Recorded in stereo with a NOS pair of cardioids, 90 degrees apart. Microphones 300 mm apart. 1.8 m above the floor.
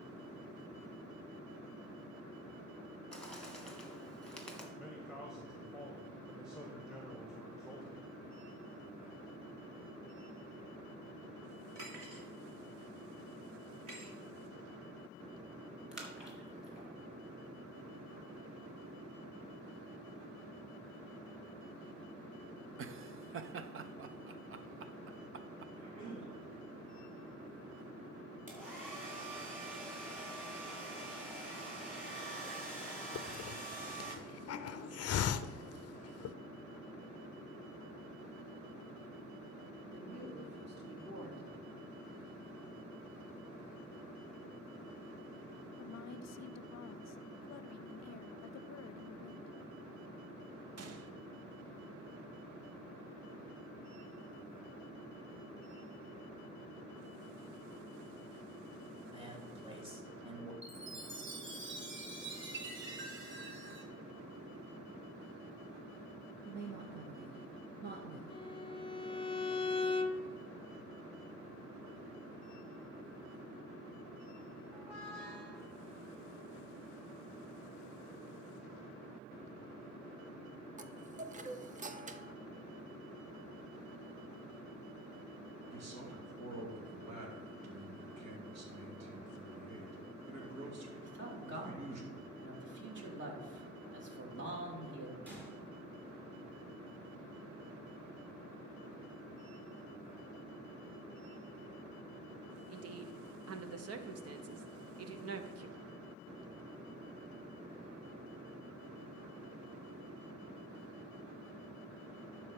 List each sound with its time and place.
3.1 s a bird: straight ahead, 2 m
4.8 s a man speaking: straight ahead, 1.6 m
11.8 s cutlery clinking: 50° right, 3 m
15.9 s a splash: straight ahead, 3 m
22.8 s laughter: 45° right, 0.7 m
25.8 s a cough: 65° right, 3.5 m
28.5 s a hair dryer: 5° right, 5 m
33.1 s a hiss: 55° left, 0.6 m
39.8 s a woman speaking: 45° right, 4 m
45.8 s a woman speaking: 60° left, 0.7 m
50.8 s a gunshot: 55° right, 1.1 m
59.1 s a man speaking: 20° right, 3 m
60.6 s a chime: 40° right, 2 m
66.5 s a woman speaking: 35° right, 1.1 m
68.3 s a violin: 20° left, 0.6 m
74.7 s a squeak: 40° right, 4 m
80.8 s a chime: 25° right, 0.8 m
85.7 s a man speaking: 60° right, 2.5 m
91.0 s a man speaking: 40° right, 3 m
95.2 s a gunshot: 5° right, 4.5 m
102.7 s a woman speaking: 55° right, 1.3 m